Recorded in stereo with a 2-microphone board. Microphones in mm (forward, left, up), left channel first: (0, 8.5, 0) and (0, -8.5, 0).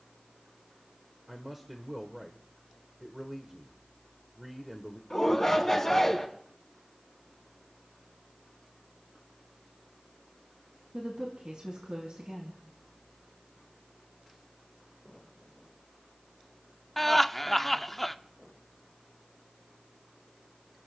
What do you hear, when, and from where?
1.3 s a man speaking: 10° right (ahead or behind), 1.5 m
5.1 s a shout: 25° left (ahead or behind), 3.5 m
10.9 s a woman speaking: 75° right (ahead or behind), 3.5 m
17.0 s laughter: 10° left (ahead or behind), 0.7 m